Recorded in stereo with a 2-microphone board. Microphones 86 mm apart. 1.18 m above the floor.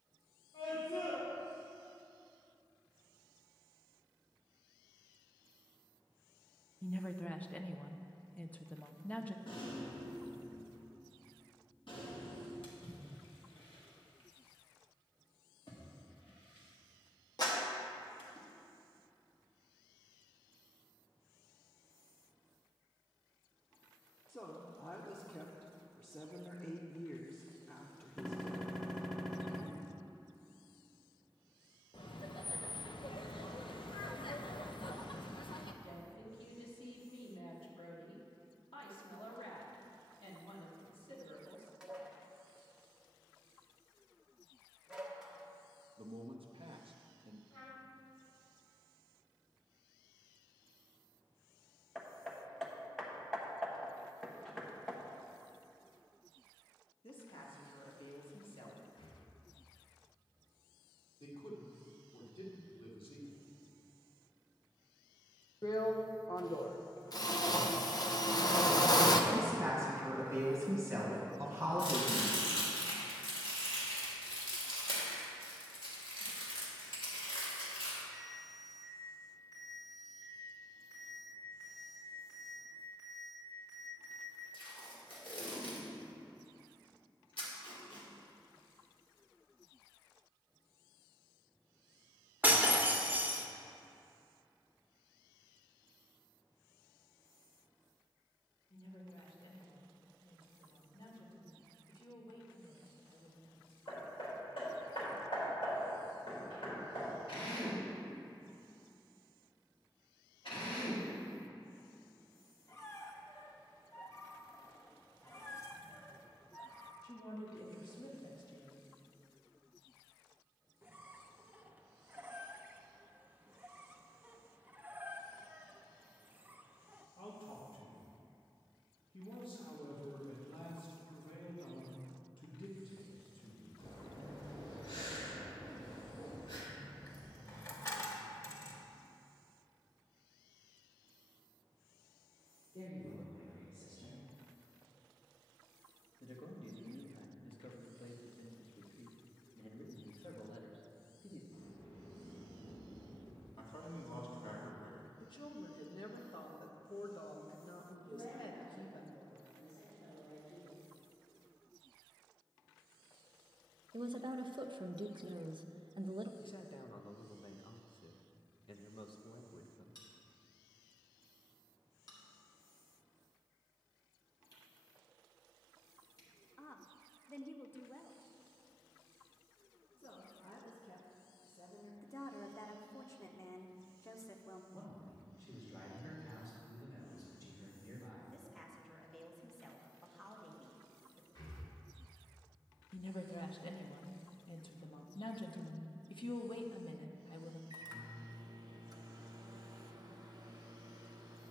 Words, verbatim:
He never thrashed anyone, answered the monk. Now just... So, I was kept for seven or eight years after his death. Don't think you deceive me, Madge Brody. I smell a rat, and one of considerable supply. The moments passed, and... This passenger reveals himself. They couldn't or didn't live a secret. Trail on door. This passenger reveals himself. Apologies. She wanted to enter Smith next year. I'll talk to him. He was, however, at last prevailed on to dictate to me. There you go, Mary, sister. The de Grandier in the meantime discovered the place of his retreat and had written me several letters. I finally lost track of her. The children had never thought that the poor dog could not be glad to keep him. It was about a foot from Duke's nose, and the little... They sat down on the little bank opposite, and their most languid them. Then he will do well. So, I was kept seven. The daughter of that unfortunate man, Joseph Wilmot. Well, she was driving her house through the meadows when she heard nearby. This passenger avails himself of holiday leave. He never thrashed anyone, answered the monk. Now, gentlemen, if you will wait a minute, I will...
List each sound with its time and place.
0.5 s a scream: 85° left, 3 m
6.8 s a woman speaking: 15° left (ahead or behind), 0.6 m
9.4 s a rattle: 65° left (ahead or behind), 2 m
12.6 s a splash: 70° left (ahead or behind), 1.8 m
17.4 s a clap: 50° left (ahead or behind), 1.7 m
24.3 s a woman speaking: 25° left (ahead or behind), 0.7 m
28.2 s a gunshot: 5° left (ahead or behind), 0.9 m
31.9 s laughter: 65° left (ahead or behind), 0.6 m
35.8 s a woman speaking: 80° left, 1.8 m
41.8 s dishes clattering: 10° right (ahead or behind), 1.3 m
46.0 s a man speaking: 85° right, 0.6 m
47.5 s a trumpet: 55° left (ahead or behind), 3 m
52.0 s hammering: 5° left (ahead or behind), 1.1 m
57.0 s a woman speaking: 80° left, 1.6 m
59.0 s breathing: 65° left (ahead or behind), 0.7 m
61.2 s a man speaking: 80° left, 1.9 m
65.6 s a drill: 45° left (ahead or behind), 0.7 m
69.3 s a woman speaking: 20° right (ahead or behind), 1.8 m
71.8 s chopping: 70° left (ahead or behind), 2.5 m
78.1 s a ringtone: 45° left (ahead or behind), 3.5 m
84.5 s tape being pulled: 70° left (ahead or behind), 2 m
87.5 s tape being pulled: 60° left (ahead or behind), 3 m
92.4 s breaking glass: 20° right (ahead or behind), 0.9 m
98.7 s a woman speaking: 65° left (ahead or behind), 2.0 m
103.9 s hammering: 75° left (ahead or behind), 3.5 m
107.3 s a drill: 75° left (ahead or behind), 2.5 m
112.7 s a squeak: 35° left (ahead or behind), 1.1 m
117.0 s a woman speaking: 60° left (ahead or behind), 1.9 m
120.8 s a squeak: 20° right (ahead or behind), 0.5 m
127.2 s a man speaking: 70° left (ahead or behind), 1.5 m
133.8 s breathing: 75° left (ahead or behind), 3.5 m
136.7 s a dropped coin: 35° left (ahead or behind), 1.3 m
142.7 s a woman speaking: 85° left, 3 m
146.2 s a man speaking: 85° left, 1.3 m
151.5 s a sliding door: 70° left (ahead or behind), 1.7 m
153.6 s a man speaking: 75° left (ahead or behind), 2 m
155.2 s a woman speaking: 60° left (ahead or behind), 1.0 m
158.0 s a woman speaking: 80° left, 2.5 m
163.9 s a woman speaking: 60° right (ahead or behind), 0.5 m
166.4 s a man speaking: 70° left (ahead or behind), 0.8 m
169.9 s a bell: 50° left (ahead or behind), 2.0 m
176.6 s a woman speaking: 25° left (ahead or behind), 0.5 m
180.0 s a woman speaking: 85° left, 1.2 m
182.0 s a woman speaking: 35° left (ahead or behind), 0.8 m
184.7 s a man speaking: 40° left (ahead or behind), 3 m
188.3 s a woman speaking: centre (ahead or behind), 1.4 m
191.3 s breathing: 50° left (ahead or behind), 1.5 m
192.9 s a woman speaking: 70° left (ahead or behind), 0.8 m
197.7 s a microwave: 50° right (ahead or behind), 0.8 m